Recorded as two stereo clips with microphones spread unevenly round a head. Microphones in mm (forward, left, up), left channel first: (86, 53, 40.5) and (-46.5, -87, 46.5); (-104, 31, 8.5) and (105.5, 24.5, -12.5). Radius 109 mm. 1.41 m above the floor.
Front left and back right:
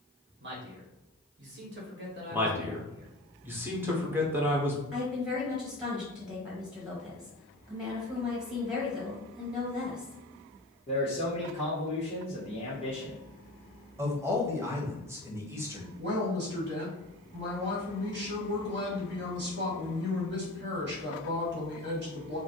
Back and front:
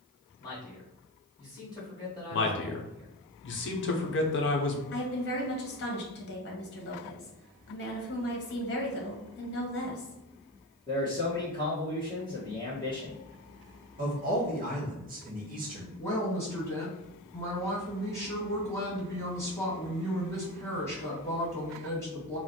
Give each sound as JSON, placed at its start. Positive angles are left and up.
{"t": 0.4, "sound": "a man speaking", "azimuth_deg": -105, "distance_m": 1.5}
{"t": 2.3, "sound": "a man speaking", "azimuth_deg": 145, "distance_m": 1.0}
{"t": 4.9, "sound": "a woman speaking", "azimuth_deg": 140, "distance_m": 1.5}
{"t": 10.9, "sound": "a man speaking", "azimuth_deg": 110, "distance_m": 1.2}
{"t": 14.0, "sound": "a man speaking", "azimuth_deg": -55, "distance_m": 1.3}
{"t": 16.0, "sound": "a woman speaking", "azimuth_deg": -100, "distance_m": 1.9}